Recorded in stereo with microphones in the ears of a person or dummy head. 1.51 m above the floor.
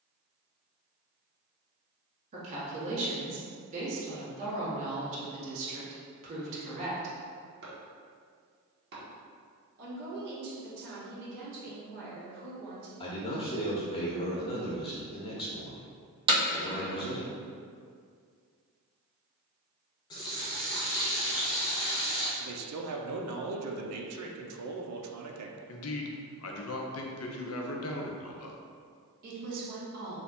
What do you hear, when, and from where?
2.3 s a woman speaking: 30° right (ahead or behind), 1.5 m
7.6 s chopping: 55° right (ahead or behind), 1.3 m
9.8 s a woman speaking: 50° right (ahead or behind), 1.6 m
13.0 s a man speaking: 25° left (ahead or behind), 0.8 m
16.3 s hammering: 25° right (ahead or behind), 0.9 m
20.1 s a running tap: 20° left (ahead or behind), 0.6 m
22.4 s a man speaking: 85° right, 0.5 m
25.7 s a man speaking: 65° left (ahead or behind), 0.6 m
29.2 s a woman speaking: 45° right (ahead or behind), 1.4 m